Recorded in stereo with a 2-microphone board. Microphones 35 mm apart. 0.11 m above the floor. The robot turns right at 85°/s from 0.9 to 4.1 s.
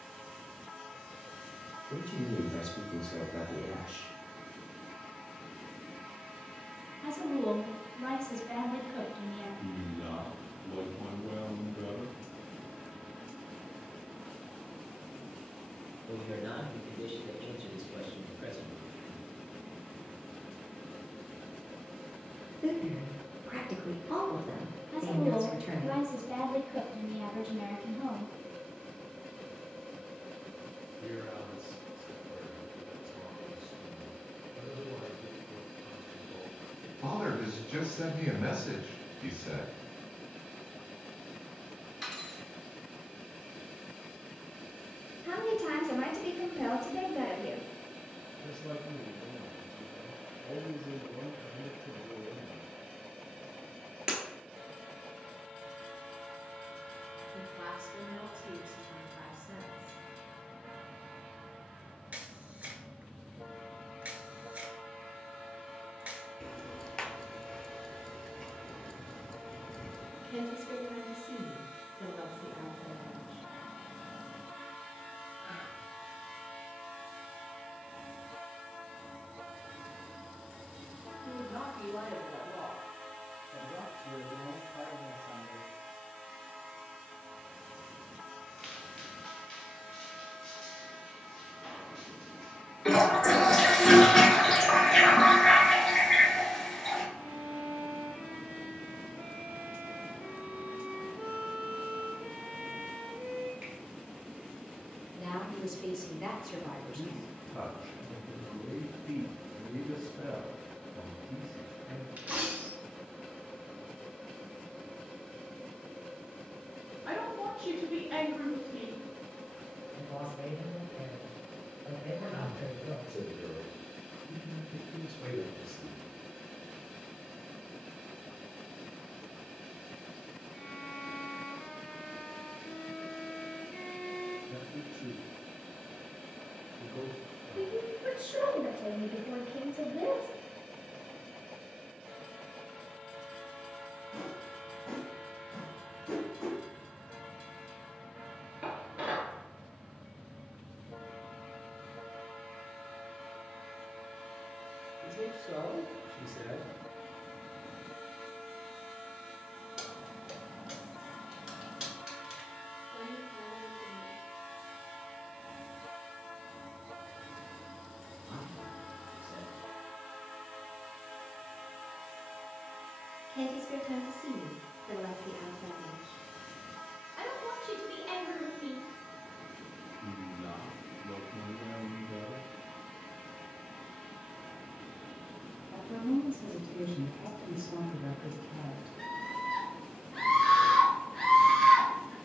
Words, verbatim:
What do you mean by speaking so bloody ash? As a rule, rice is badly cooked in the oven. Not like my brown butter. Believe it or not, we conditioned to answer this question at the present moment. Victor, practically all of them. As a rule, returning. Rice is badly cooked in the average American home. Dear Alice, said Frederick with a tawny smile, whether do I get what comes to both? Father has just sent me a message, he said. How many times am I to be compelled to beg that of you? Just like me, don't I, Tina? Always in one kind of trouble or another. The Clarksville Maltese, twenty-five cents. Kentucky Spade by the Sea, Philadelphia Alpine Ranch. He would not be liable at law. But rocks were the most part of my Sunday. Now he was facing that survivor's this hand. This touch of the gray feet made a spell on Casey's pancakes. I don't want you to be angry with me. And Boss made him look angry. But they were not very good, said the girl, pushing a ridiculous weight up his sleeve. Chapter two. The Ghost Town. But surely you told me before it came to this. Is it so? She said. Bunny patted his finger. Monument, he said. Can't he spare time to see me? Philadelphia Alpine Ranch. I don't want you to be angry with me. Do you not like my brown butter? After a moment's hesitation, the captain stopped the rector of the cab.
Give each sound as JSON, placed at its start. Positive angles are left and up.
{"t": 1.9, "sound": "a man speaking", "azimuth_deg": 45, "distance_m": 1.7}
{"t": 7.0, "sound": "a woman speaking", "side_deg": 10, "distance_m": 1.3}
{"t": 9.6, "sound": "a man speaking", "side_deg": -20, "distance_m": 1.9}
{"t": 16.1, "sound": "a man speaking", "side_deg": -20, "distance_m": 1.3}
{"t": 22.6, "sound": "a woman speaking", "side_deg": -30, "distance_m": 1.4}
{"t": 24.9, "sound": "a woman speaking", "side_deg": -10, "distance_m": 1.8}
{"t": 31.0, "sound": "a man speaking", "side_deg": -25, "distance_m": 1.5}
{"t": 37.0, "sound": "a man speaking", "side_deg": -25, "distance_m": 1.8}
{"t": 42.0, "sound": "cutlery clinking", "side_deg": -5, "distance_m": 0.9}
{"t": 45.2, "sound": "a woman speaking", "side_deg": -10, "distance_m": 1.4}
{"t": 48.4, "sound": "a man speaking", "side_deg": 15, "distance_m": 1.7}
{"t": 54.1, "sound": "breaking glass", "side_deg": -25, "distance_m": 1.0}
{"t": 57.3, "sound": "a woman speaking", "side_deg": -30, "distance_m": 1.2}
{"t": 62.1, "sound": "a camera shutter", "side_deg": -45, "distance_m": 0.6}
{"t": 66.4, "sound": "ticking", "side_deg": 15, "distance_m": 0.5}
{"t": 70.2, "sound": "a woman speaking", "side_deg": -10, "distance_m": 1.1}
{"t": 75.4, "sound": "whispering", "side_deg": 15, "distance_m": 1.1}
{"t": 81.2, "sound": "a woman speaking", "side_deg": -10, "distance_m": 1.4}
{"t": 83.5, "sound": "a man speaking", "side_deg": -10, "distance_m": 1.9}
{"t": 88.6, "sound": "footsteps", "side_deg": 0, "distance_m": 0.6}
{"t": 92.8, "sound": "a toilet flushing", "side_deg": 10, "distance_m": 0.6}
{"t": 97.2, "sound": "a violin", "side_deg": -60, "distance_m": 1.4}
{"t": 103.6, "sound": "a finger snap", "side_deg": -30, "distance_m": 1.7}
{"t": 105.2, "sound": "a woman speaking", "side_deg": -5, "distance_m": 1.6}
{"t": 107.0, "sound": "a man speaking", "side_deg": -5, "distance_m": 1.6}
{"t": 112.2, "sound": "a dropped coin", "side_deg": -50, "distance_m": 1.0}
{"t": 117.0, "sound": "a woman speaking", "side_deg": -15, "distance_m": 1.1}
{"t": 119.9, "sound": "a man speaking", "side_deg": -40, "distance_m": 2.0}
{"t": 122.3, "sound": "a man speaking", "side_deg": -10, "distance_m": 1.8}
{"t": 124.7, "sound": "a man speaking", "side_deg": 5, "distance_m": 1.5}
{"t": 130.5, "sound": "a violin", "side_deg": 20, "distance_m": 0.5}
{"t": 134.5, "sound": "a man speaking", "side_deg": -35, "distance_m": 1.6}
{"t": 137.6, "sound": "a woman speaking", "side_deg": -35, "distance_m": 1.4}
{"t": 144.1, "sound": "a whoosh", "side_deg": 10, "distance_m": 1.8}
{"t": 148.6, "sound": "dishes clattering", "side_deg": -45, "distance_m": 1.3}
{"t": 155.0, "sound": "a man speaking", "side_deg": -15, "distance_m": 1.3}
{"t": 159.8, "sound": "keys jangling", "side_deg": -15, "distance_m": 1.1}
{"t": 162.9, "sound": "a woman speaking", "side_deg": -20, "distance_m": 1.5}
{"t": 168.2, "sound": "a man speaking", "side_deg": -50, "distance_m": 1.9}
{"t": 173.3, "sound": "a woman speaking", "side_deg": -15, "distance_m": 1.3}
{"t": 177.2, "sound": "a woman speaking", "side_deg": -10, "distance_m": 1.2}
{"t": 180.0, "sound": "a man speaking", "side_deg": -30, "distance_m": 1.8}
{"t": 185.7, "sound": "a woman speaking", "side_deg": -25, "distance_m": 1.8}
{"t": 189.0, "sound": "a scream", "side_deg": 15, "distance_m": 1.5}